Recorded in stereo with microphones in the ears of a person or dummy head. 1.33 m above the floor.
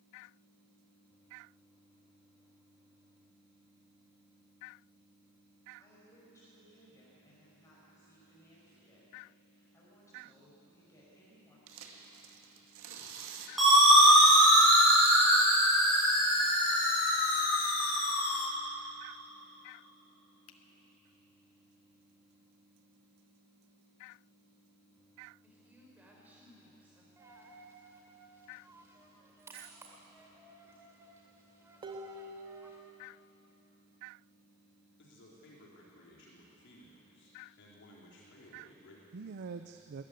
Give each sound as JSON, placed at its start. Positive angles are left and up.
{"t": 5.8, "sound": "a woman speaking", "side_deg": 20, "distance_m": 6.0}
{"t": 11.7, "sound": "tearing paper", "side_deg": -70, "distance_m": 2.5}
{"t": 13.6, "sound": "a siren", "side_deg": 0, "distance_m": 6.0}
{"t": 20.5, "sound": "a finger snap", "side_deg": 70, "distance_m": 1.1}
{"t": 25.4, "sound": "a woman speaking", "side_deg": -5, "distance_m": 4.5}
{"t": 27.2, "sound": "a dropped coin", "side_deg": -10, "distance_m": 2.0}
{"t": 31.8, "sound": "dishes clattering", "side_deg": -25, "distance_m": 1.3}
{"t": 35.0, "sound": "a man speaking", "side_deg": 65, "distance_m": 4.0}
{"t": 39.1, "sound": "a man speaking", "side_deg": -55, "distance_m": 0.6}